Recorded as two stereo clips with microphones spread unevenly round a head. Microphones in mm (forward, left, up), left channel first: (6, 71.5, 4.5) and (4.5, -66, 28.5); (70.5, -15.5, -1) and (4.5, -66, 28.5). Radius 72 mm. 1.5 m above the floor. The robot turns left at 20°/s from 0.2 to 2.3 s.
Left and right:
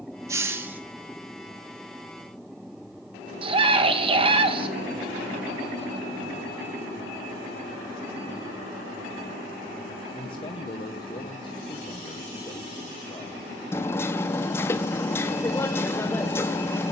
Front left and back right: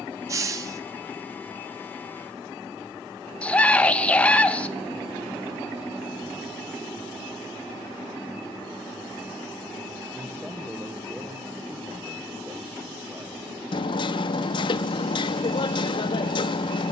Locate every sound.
0.3 s a hiss: 150° right, 1.2 m; by 0.8 s 160° right, 1.2 m
3.4 s a scream: 35° right, 2 m
10.1 s a man speaking: 145° left, 1.4 m
13.7 s hammering: 10° left, 1.1 m